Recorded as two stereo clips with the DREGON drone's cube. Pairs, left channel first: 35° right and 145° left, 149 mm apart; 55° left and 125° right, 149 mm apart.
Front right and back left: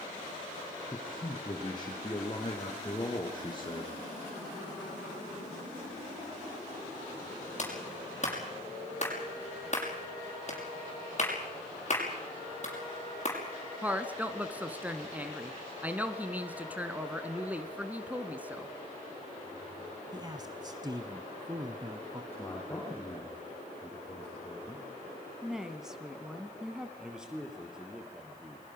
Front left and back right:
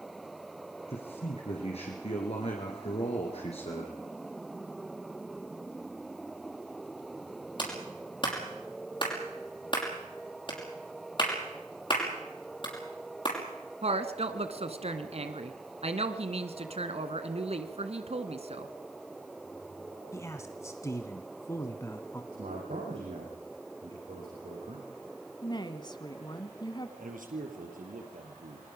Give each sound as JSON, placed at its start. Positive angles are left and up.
{"t": 0.9, "sound": "a man speaking", "azimuth_deg": 20, "distance_m": 3.0}
{"t": 7.6, "sound": "a clap", "azimuth_deg": 0, "distance_m": 5.5}
{"t": 13.8, "sound": "a woman speaking", "azimuth_deg": -140, "distance_m": 1.6}
{"t": 20.1, "sound": "a man speaking", "azimuth_deg": 110, "distance_m": 1.1}
{"t": 22.3, "sound": "a man speaking", "azimuth_deg": -110, "distance_m": 9.0}
{"t": 25.4, "sound": "a woman speaking", "azimuth_deg": 60, "distance_m": 1.3}
{"t": 27.0, "sound": "a man speaking", "azimuth_deg": -130, "distance_m": 3.5}